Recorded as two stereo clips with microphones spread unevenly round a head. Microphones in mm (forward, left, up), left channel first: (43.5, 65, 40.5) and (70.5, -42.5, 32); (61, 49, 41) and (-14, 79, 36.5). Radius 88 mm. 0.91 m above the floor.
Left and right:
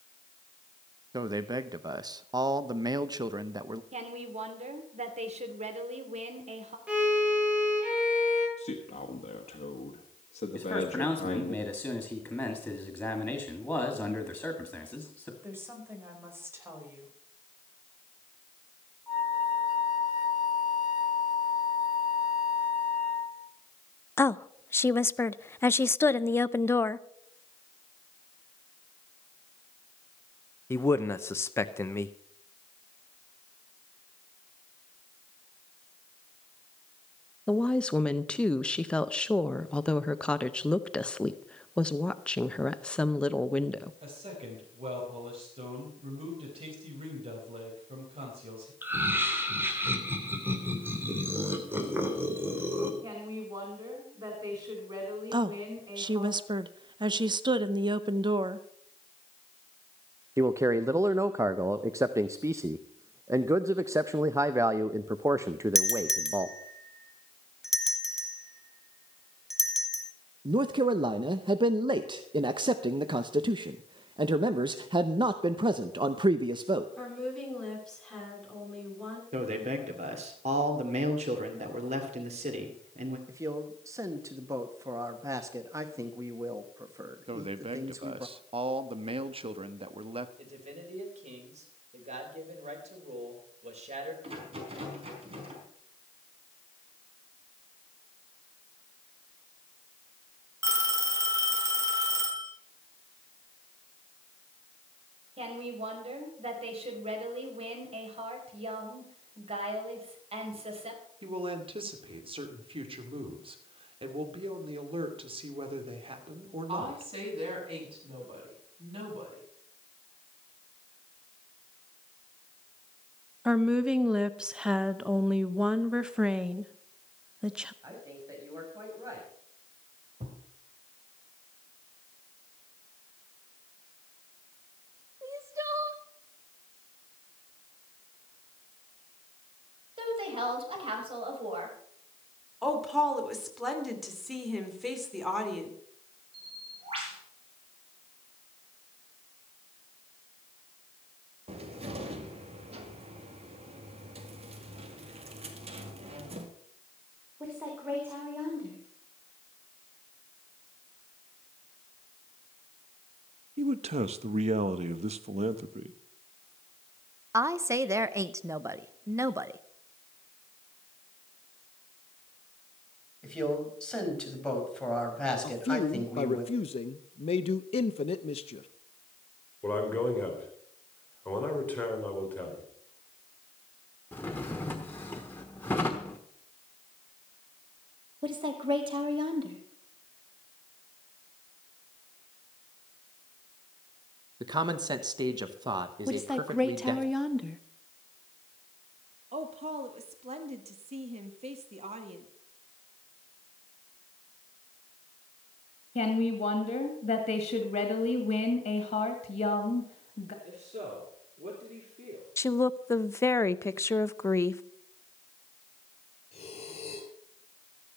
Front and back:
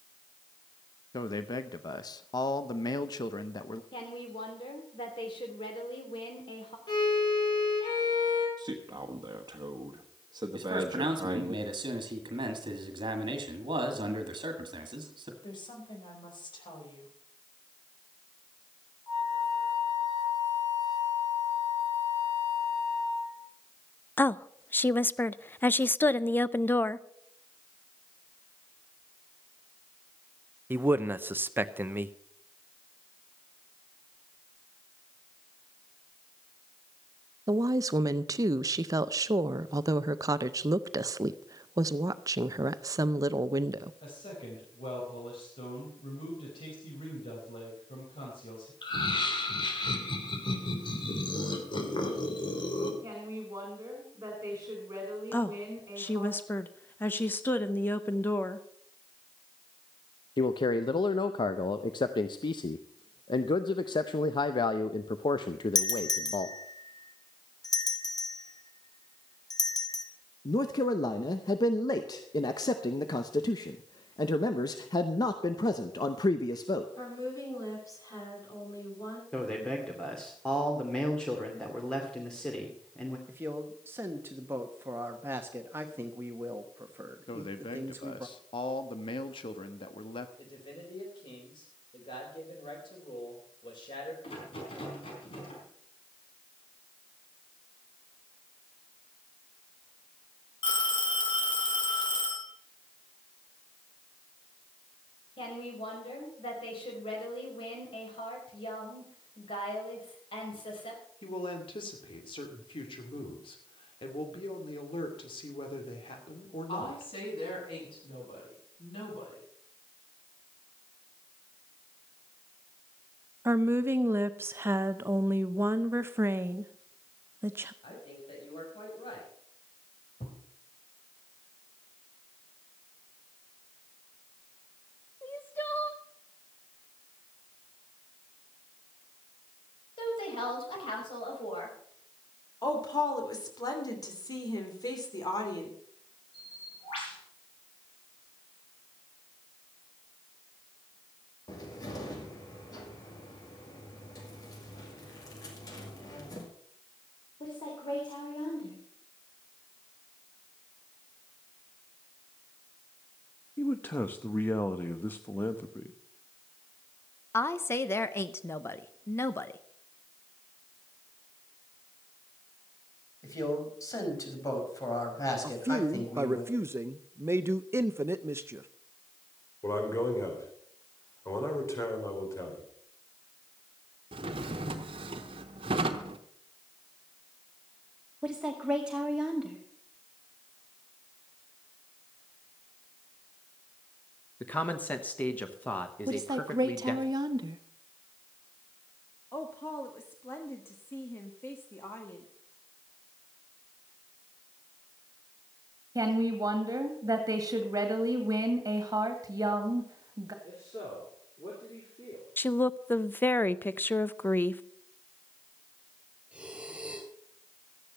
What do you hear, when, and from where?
1.1 s a man speaking: 40° right, 0.8 m
3.9 s a woman speaking: 65° right, 2.5 m
6.9 s a violin: straight ahead, 5.5 m
8.6 s a man speaking: 120° left, 1.2 m
10.6 s a man speaking: 175° right, 1.8 m
15.4 s a woman speaking: 10° right, 4.5 m
19.1 s a flute: 10° left, 8.5 m
24.2 s a woman speaking: 40° left, 0.5 m
30.7 s a man speaking: 155° left, 0.7 m
37.5 s a woman speaking: 170° right, 0.5 m
44.0 s a man speaking: 45° right, 4 m
48.8 s laughter: 5° right, 3.5 m
53.0 s a woman speaking: 140° right, 3.5 m
55.3 s a woman speaking: 80° right, 0.7 m
60.4 s a man speaking: 15° right, 0.6 m
65.8 s a doorbell: 10° left, 2.5 m
70.5 s a man speaking: 50° right, 0.7 m
77.0 s a woman speaking: 20° left, 9 m
79.3 s a man speaking: 105° right, 2 m
83.3 s a man speaking: 140° right, 1.2 m
87.3 s a man speaking: 45° right, 1.1 m
90.4 s a man speaking: 65° right, 4 m
94.2 s a rattle: 45° right, 4.5 m
100.6 s a phone ringing: 15° right, 4.5 m
105.4 s a woman speaking: 45° right, 4.5 m
111.2 s a man speaking: 40° right, 2.5 m
116.7 s a woman speaking: 40° right, 7.5 m
123.5 s a woman speaking: 155° right, 0.7 m
127.8 s a woman speaking: 15° right, 6.5 m
130.2 s a thud: 50° right, 2.5 m
135.2 s crying: 40° right, 0.6 m
140.0 s a woman speaking: 40° right, 5.5 m
142.6 s a woman speaking: 15° left, 3 m
146.3 s a bird: 40° right, 6 m
151.5 s a cupboard door: 70° right, 2 m
157.4 s a woman speaking: 5° right, 3.5 m
163.6 s a man speaking: 95° right, 0.7 m
167.3 s a woman speaking: 50° right, 0.7 m
173.2 s a man speaking: 20° left, 5 m
175.4 s a man speaking: 110° left, 0.6 m
179.6 s a man speaking: 30° left, 4 m
184.1 s a drawer: straight behind, 0.8 m
188.2 s a woman speaking: 120° right, 2 m
194.4 s a man speaking: 90° right, 1.1 m
196.1 s a woman speaking: 160° right, 0.8 m
199.3 s a woman speaking: 90° right, 1.6 m
205.9 s a woman speaking: 125° left, 1.8 m
210.4 s a man speaking: 80° right, 3.5 m
212.4 s a woman speaking: 40° left, 0.7 m
216.3 s breathing: 80° left, 5 m